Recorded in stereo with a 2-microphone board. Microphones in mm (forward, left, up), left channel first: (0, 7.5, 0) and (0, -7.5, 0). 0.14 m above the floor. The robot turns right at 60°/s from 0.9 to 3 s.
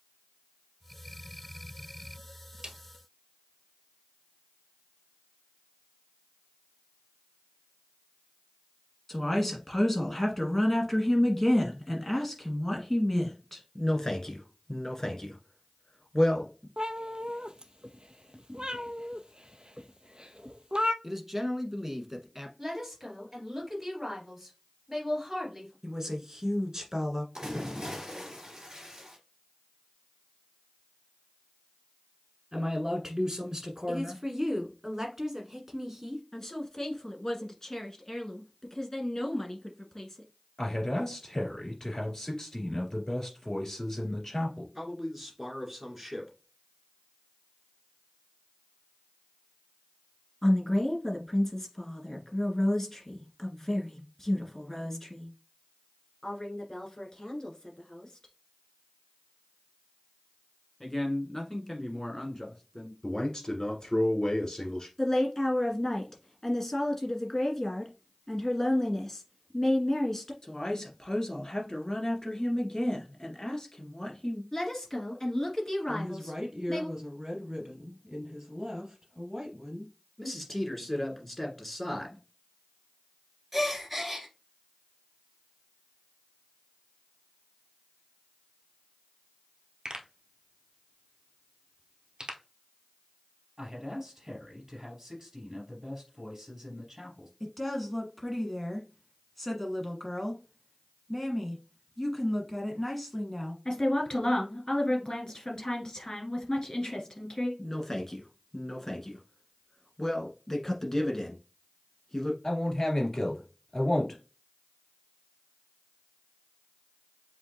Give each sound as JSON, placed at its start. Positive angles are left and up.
{"t": 2.6, "sound": "a snare drum", "side_deg": -55, "distance_m": 1.1}
{"t": 9.1, "sound": "a woman speaking", "side_deg": 20, "distance_m": 1.5}
{"t": 13.8, "sound": "a man speaking", "side_deg": 40, "distance_m": 1.5}
{"t": 16.8, "sound": "a cat meowing", "side_deg": -80, "distance_m": 0.5}
{"t": 21.0, "sound": "a man speaking", "side_deg": -15, "distance_m": 1.1}
{"t": 22.6, "sound": "a woman speaking", "side_deg": -15, "distance_m": 3.0}
{"t": 25.8, "sound": "a woman speaking", "side_deg": -30, "distance_m": 1.3}
{"t": 27.4, "sound": "a splash", "side_deg": -35, "distance_m": 2.5}
{"t": 32.5, "sound": "a man speaking", "side_deg": -25, "distance_m": 1.2}
{"t": 33.9, "sound": "a woman speaking", "side_deg": -25, "distance_m": 1.3}
{"t": 36.3, "sound": "a woman speaking", "side_deg": 35, "distance_m": 1.3}
{"t": 40.6, "sound": "a man speaking", "side_deg": 35, "distance_m": 2.5}
{"t": 44.8, "sound": "a man speaking", "side_deg": -10, "distance_m": 1.9}
{"t": 50.4, "sound": "a woman speaking", "side_deg": 25, "distance_m": 1.6}
{"t": 56.2, "sound": "a woman speaking", "side_deg": 50, "distance_m": 1.5}
{"t": 60.8, "sound": "a man speaking", "side_deg": 25, "distance_m": 1.6}
{"t": 63.0, "sound": "a man speaking", "side_deg": 45, "distance_m": 1.5}
{"t": 65.0, "sound": "a woman speaking", "side_deg": 25, "distance_m": 1.9}
{"t": 70.4, "sound": "a woman speaking", "side_deg": 45, "distance_m": 1.7}
{"t": 74.5, "sound": "a woman speaking", "side_deg": 35, "distance_m": 2.0}
{"t": 75.9, "sound": "a woman speaking", "side_deg": -45, "distance_m": 3.0}
{"t": 80.2, "sound": "a man speaking", "side_deg": 15, "distance_m": 2.0}
{"t": 83.5, "sound": "a gasp", "side_deg": -5, "distance_m": 1.5}
{"t": 89.8, "sound": "a pop", "side_deg": -65, "distance_m": 1.2}
{"t": 93.6, "sound": "a man speaking", "side_deg": -20, "distance_m": 3.0}
{"t": 97.4, "sound": "a woman speaking", "side_deg": 15, "distance_m": 1.4}
{"t": 103.7, "sound": "a woman speaking", "side_deg": 50, "distance_m": 1.8}
{"t": 107.6, "sound": "a man speaking", "side_deg": 20, "distance_m": 1.3}
{"t": 112.4, "sound": "a man speaking", "side_deg": 35, "distance_m": 2.5}